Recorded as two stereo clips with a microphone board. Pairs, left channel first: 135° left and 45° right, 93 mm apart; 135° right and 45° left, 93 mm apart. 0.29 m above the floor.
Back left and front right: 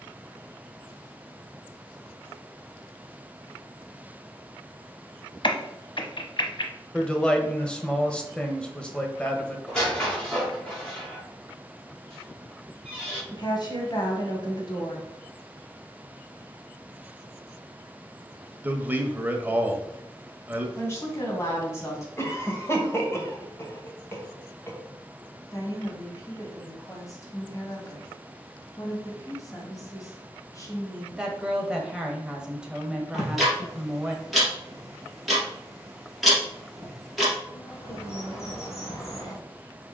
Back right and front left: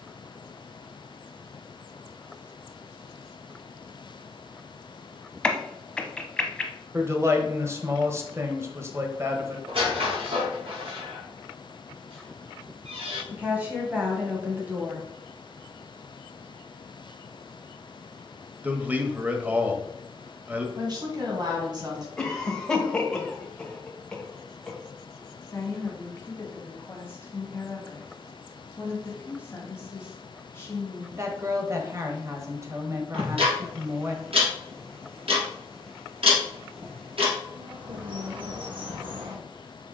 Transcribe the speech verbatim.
Her delight in the smallest things was like that of a daughter. The cashier bowed and opened the door. Don't leave her at all. I... I'm just looking aloud and something. Diana repeated the request in Arabic. One of the few sentences she knew. That girl that Harry has in tow may perhaps keep him away.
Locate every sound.
5.4 s a crack: 145° left, 0.8 m
6.9 s a man speaking: 65° left, 1.0 m
9.7 s a squeak: 55° left, 3.5 m
13.3 s a woman speaking: 115° left, 2 m
18.6 s a man speaking: 5° right, 0.9 m
20.8 s a woman speaking: 80° left, 2.5 m
22.2 s a cough: 150° left, 1.4 m
25.5 s a woman speaking: 170° left, 2 m
31.2 s a woman speaking: 30° left, 1.2 m
33.1 s ticking: 45° left, 3 m
37.5 s a bird: 75° left, 2.5 m